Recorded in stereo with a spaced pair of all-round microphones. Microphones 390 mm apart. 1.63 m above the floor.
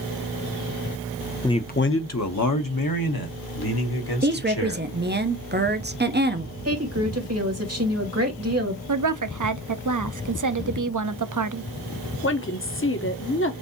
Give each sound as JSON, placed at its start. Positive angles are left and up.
{"t": 1.4, "sound": "a man speaking", "side_deg": 10, "distance_m": 0.6}
{"t": 4.2, "sound": "a woman speaking", "side_deg": -25, "distance_m": 0.6}
{"t": 6.7, "sound": "a woman speaking", "side_deg": -40, "distance_m": 1.7}
{"t": 8.9, "sound": "a woman speaking", "side_deg": -50, "distance_m": 0.5}
{"t": 12.2, "sound": "a woman speaking", "side_deg": 30, "distance_m": 0.8}